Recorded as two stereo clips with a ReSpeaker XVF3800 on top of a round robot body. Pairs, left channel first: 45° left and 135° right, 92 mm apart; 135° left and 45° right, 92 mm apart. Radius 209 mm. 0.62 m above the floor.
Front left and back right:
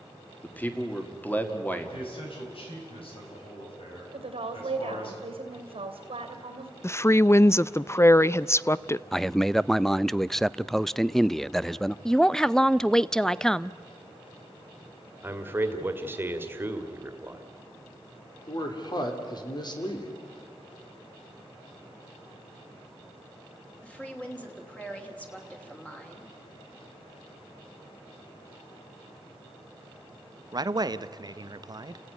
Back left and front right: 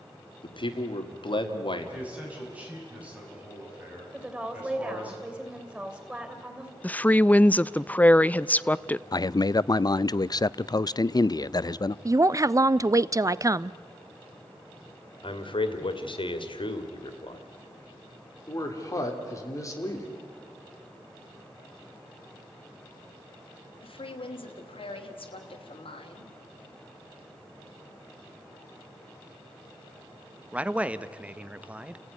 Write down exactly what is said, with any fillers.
The people were bled white. The essential cheapness of the whole affair. The dolls lay down, placing themselves flat upon the... The free winds of the prairie had swept it. I have made up my mind to accept a post in India that has been... You won't have long to wait till I come. I'm afraid that what you say is true, he replied. The word hut is misleading. The free winds of the prairie had swept it from mine. Right away, the Canadian replied.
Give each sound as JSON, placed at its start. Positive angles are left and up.
{"t": 0.4, "sound": "a man speaking", "azimuth_deg": 115, "distance_m": 2.5}
{"t": 1.9, "sound": "a man speaking", "azimuth_deg": 30, "distance_m": 6.5}
{"t": 4.1, "sound": "a woman speaking", "azimuth_deg": -120, "distance_m": 3.0}
{"t": 6.8, "sound": "a woman speaking", "azimuth_deg": 75, "distance_m": 0.6}
{"t": 9.1, "sound": "a man speaking", "azimuth_deg": 130, "distance_m": 0.6}
{"t": 12.1, "sound": "a woman speaking", "azimuth_deg": -35, "distance_m": 0.7}
{"t": 15.2, "sound": "a man speaking", "azimuth_deg": 160, "distance_m": 2.0}
{"t": 18.5, "sound": "a man speaking", "azimuth_deg": 80, "distance_m": 3.0}
{"t": 23.8, "sound": "a woman speaking", "azimuth_deg": 120, "distance_m": 3.0}
{"t": 30.5, "sound": "a man speaking", "azimuth_deg": -115, "distance_m": 1.1}